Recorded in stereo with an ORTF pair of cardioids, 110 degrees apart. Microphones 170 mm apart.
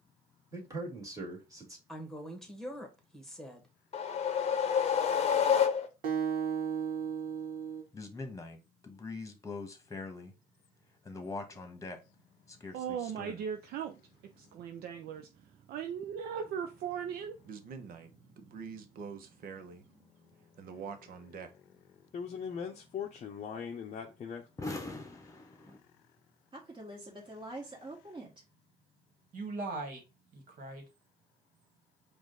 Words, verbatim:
Beg pardon, sir. Since I'm going to Europe, he said. It is midnight. The breeze blows fairly, and the watch on deck scarcely Oh, stirred. My dear Count, exclaimed Danglars, I never for an in... It is midnight. The breeze blows fairly, and the watch on deck. There was an immense fortune lying in that inex... How could Elizabeth Eliza open it? You lie, he cried.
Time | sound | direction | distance
0.5 | a man speaking | 20° right | 2 m
1.9 | a woman speaking | straight ahead | 1.5 m
3.9 | a whoosh | 40° left | 0.8 m
6.0 | a guitar | 60° right | 1.3 m
7.9 | a man speaking | 20° left | 1.4 m
12.7 | a woman speaking | 65° right | 0.5 m
17.4 | a man speaking | 60° right | 1.0 m
22.1 | a man speaking | 40° left | 0.6 m
24.6 | an explosion | 15° left | 0.9 m
26.5 | a woman speaking | 30° right | 2.0 m
29.3 | a woman speaking | 55° right | 1.8 m